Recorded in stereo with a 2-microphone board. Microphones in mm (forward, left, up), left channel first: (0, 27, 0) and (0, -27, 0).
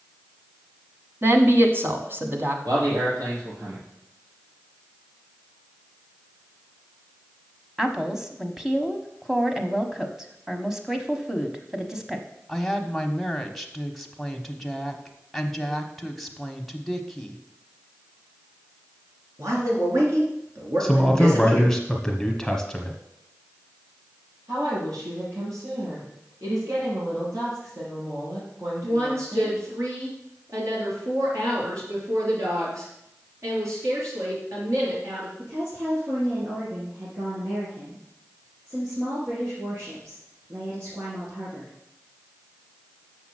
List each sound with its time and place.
1.2 s a woman speaking: 45° right (ahead or behind), 1.4 m
2.6 s a man speaking: 70° right (ahead or behind), 5.5 m
7.8 s a woman speaking: 10° right (ahead or behind), 1.1 m
12.5 s a woman speaking: centre (ahead or behind), 1.0 m
19.4 s a man speaking: 60° right (ahead or behind), 3.5 m
20.8 s a man speaking: 5° left (ahead or behind), 1.4 m
24.5 s a woman speaking: 70° right (ahead or behind), 6 m
28.8 s a woman speaking: 70° right (ahead or behind), 4.5 m
35.4 s a woman speaking: 60° right (ahead or behind), 4 m